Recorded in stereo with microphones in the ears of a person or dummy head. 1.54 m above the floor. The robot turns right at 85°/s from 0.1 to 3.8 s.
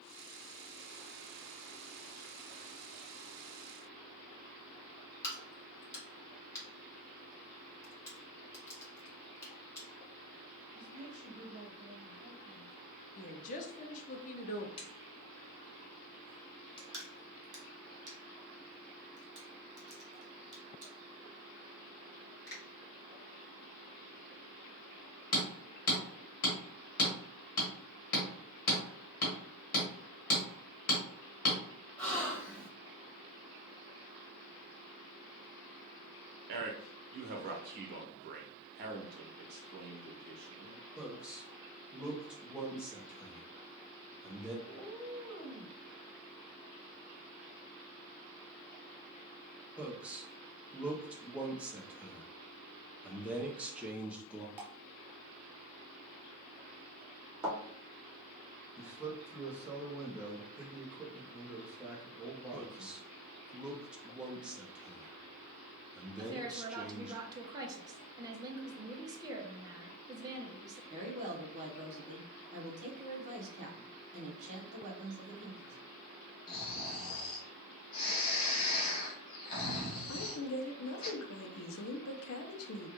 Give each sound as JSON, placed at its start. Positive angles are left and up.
{"t": 5.2, "sound": "a crack", "side_deg": 15, "distance_m": 1.4}
{"t": 10.8, "sound": "a woman speaking", "side_deg": -35, "distance_m": 1.3}
{"t": 13.2, "sound": "a woman speaking", "side_deg": 45, "distance_m": 0.6}
{"t": 14.8, "sound": "a crack", "side_deg": 30, "distance_m": 0.9}
{"t": 16.9, "sound": "a crack", "side_deg": -20, "distance_m": 1.1}
{"t": 22.5, "sound": "a finger snap", "side_deg": 15, "distance_m": 1.6}
{"t": 25.3, "sound": "hammering", "side_deg": 55, "distance_m": 1.0}
{"t": 32.0, "sound": "a gasp", "side_deg": 10, "distance_m": 1.1}
{"t": 36.5, "sound": "a man speaking", "side_deg": -60, "distance_m": 1.0}
{"t": 41.0, "sound": "a man speaking", "side_deg": -5, "distance_m": 0.8}
{"t": 44.6, "sound": "a cat meowing", "side_deg": -40, "distance_m": 1.9}
{"t": 49.8, "sound": "a man speaking", "side_deg": -5, "distance_m": 0.7}
{"t": 54.6, "sound": "dripping", "side_deg": -10, "distance_m": 0.6}
{"t": 57.4, "sound": "a thud", "side_deg": -20, "distance_m": 1.6}
{"t": 58.8, "sound": "a man speaking", "side_deg": -10, "distance_m": 1.0}
{"t": 62.5, "sound": "a man speaking", "side_deg": -5, "distance_m": 0.5}
{"t": 66.2, "sound": "a woman speaking", "side_deg": -25, "distance_m": 0.7}
{"t": 70.9, "sound": "a woman speaking", "side_deg": -45, "distance_m": 1.2}
{"t": 76.5, "sound": "snoring", "side_deg": 30, "distance_m": 1.3}
{"t": 80.1, "sound": "a woman speaking", "side_deg": 80, "distance_m": 0.7}